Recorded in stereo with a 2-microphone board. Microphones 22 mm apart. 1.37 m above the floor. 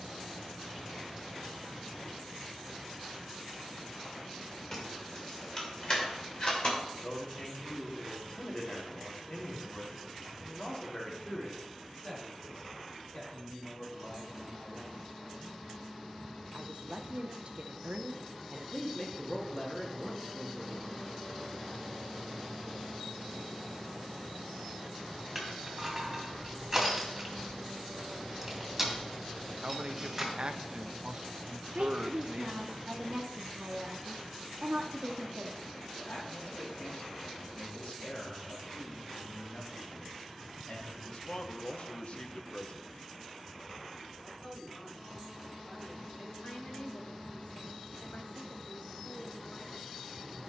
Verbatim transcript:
Well, the kangaroo is a primitive animal in Indian origin and is also very curious. Exactly. Cat can be more polite and easier to manage. I was lucky enough to get an early. And please make the rope ladder at once, Slinky. How many different accidents must each This can bird be make? found at the nesting hierarchy and ought to be considered. Well, accidental cancer may be the error of two in the number. And his father also received a present. That's all mine. Funny. I am unable to do so, and my sympathies are wholly divided.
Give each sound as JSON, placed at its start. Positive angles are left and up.
{"t": 4.7, "sound": "keys jangling", "side_deg": 20, "distance_m": 2.5}
{"t": 6.8, "sound": "a man speaking", "side_deg": 40, "distance_m": 3.0}
{"t": 12.0, "sound": "a man speaking", "side_deg": 50, "distance_m": 4.0}
{"t": 16.5, "sound": "a woman speaking", "side_deg": -55, "distance_m": 0.9}
{"t": 18.7, "sound": "a woman speaking", "side_deg": 30, "distance_m": 2.5}
{"t": 25.4, "sound": "crushing", "side_deg": -15, "distance_m": 2.5}
{"t": 29.6, "sound": "a man speaking", "side_deg": -45, "distance_m": 0.7}
{"t": 31.8, "sound": "a woman speaking", "side_deg": -60, "distance_m": 0.9}
{"t": 36.0, "sound": "a man speaking", "side_deg": 75, "distance_m": 3.5}
{"t": 41.0, "sound": "a man speaking", "side_deg": 50, "distance_m": 1.1}
{"t": 44.2, "sound": "a man speaking", "side_deg": 20, "distance_m": 6.0}
{"t": 46.4, "sound": "a woman speaking", "side_deg": 85, "distance_m": 1.8}